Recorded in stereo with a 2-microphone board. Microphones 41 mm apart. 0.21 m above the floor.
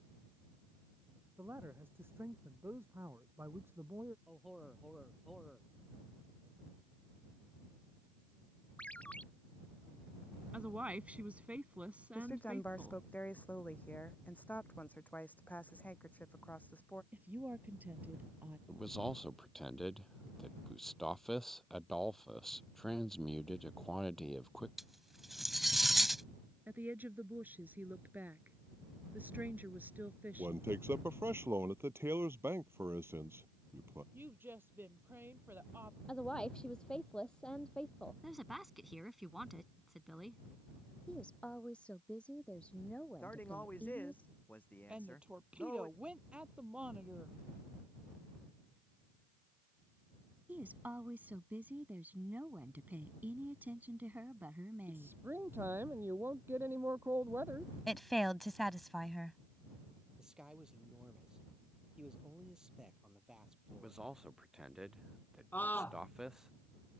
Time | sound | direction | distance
1.4 | a man speaking | 65° right (ahead or behind) | ?
4.3 | a man speaking | centre (ahead or behind) | ?
8.8 | a ringtone | 35° left (ahead or behind) | ?
10.5 | a woman speaking | 30° right (ahead or behind) | ?
12.2 | a woman speaking | 40° left (ahead or behind) | ?
17.1 | a woman speaking | 40° right (ahead or behind) | ?
18.7 | a man speaking | 10° left (ahead or behind) | ?
24.8 | cutlery clinking | 5° right (ahead or behind) | ?
26.7 | a woman speaking | 45° right (ahead or behind) | ?
30.4 | a man speaking | 75° right (ahead or behind) | ?
34.1 | a woman speaking | 60° right (ahead or behind) | ?
36.1 | a woman speaking | 20° left (ahead or behind) | ?
38.2 | a woman speaking | 5° right (ahead or behind) | ?
41.1 | a woman speaking | 30° left (ahead or behind) | ?
43.2 | a man speaking | 45° left (ahead or behind) | ?
44.9 | a woman speaking | 25° right (ahead or behind) | ?
50.5 | a woman speaking | 45° right (ahead or behind) | ?
54.9 | a woman speaking | 60° right (ahead or behind) | ?
57.9 | a woman speaking | 5° left (ahead or behind) | ?
60.2 | a man speaking | 15° right (ahead or behind) | ?
63.7 | a man speaking | 10° right (ahead or behind) | ?
65.5 | a scream | 45° left (ahead or behind) | ?